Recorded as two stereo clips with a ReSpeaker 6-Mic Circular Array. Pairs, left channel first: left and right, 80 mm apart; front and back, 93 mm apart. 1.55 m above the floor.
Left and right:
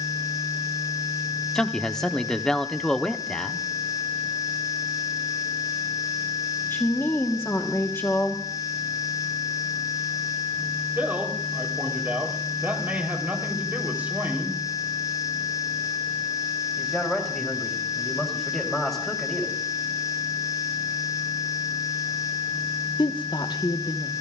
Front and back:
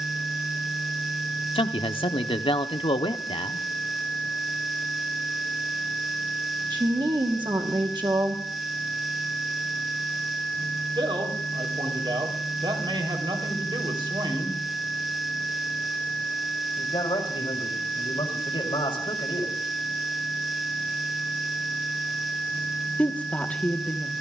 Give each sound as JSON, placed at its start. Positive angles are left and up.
{"t": 1.6, "sound": "a man speaking", "azimuth_deg": 10, "distance_m": 1.0}
{"t": 6.7, "sound": "a woman speaking", "azimuth_deg": 150, "distance_m": 1.3}
{"t": 10.9, "sound": "a man speaking", "azimuth_deg": -155, "distance_m": 3.5}
{"t": 16.8, "sound": "a man speaking", "azimuth_deg": 5, "distance_m": 3.5}
{"t": 23.0, "sound": "a woman speaking", "azimuth_deg": 75, "distance_m": 1.3}